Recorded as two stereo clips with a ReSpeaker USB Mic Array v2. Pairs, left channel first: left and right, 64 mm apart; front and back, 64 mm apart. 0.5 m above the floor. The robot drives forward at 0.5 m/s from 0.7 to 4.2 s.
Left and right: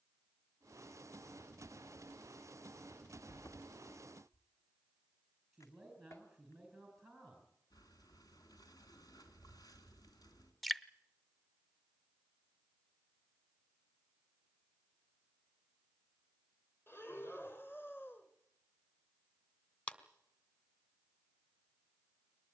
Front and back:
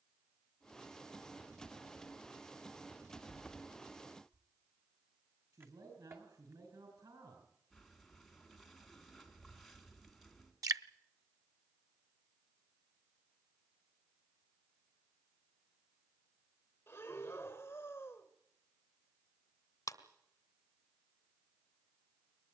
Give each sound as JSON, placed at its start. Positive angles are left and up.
{"t": 3.3, "sound": "footsteps", "azimuth_deg": 80, "distance_m": 2.0}
{"t": 5.5, "sound": "a man speaking", "azimuth_deg": -175, "distance_m": 4.5}
{"t": 7.7, "sound": "breathing", "azimuth_deg": 90, "distance_m": 3.5}
{"t": 10.6, "sound": "dripping", "azimuth_deg": 180, "distance_m": 0.7}
{"t": 16.9, "sound": "breathing", "azimuth_deg": 45, "distance_m": 2.5}
{"t": 19.9, "sound": "a clap", "azimuth_deg": 20, "distance_m": 1.9}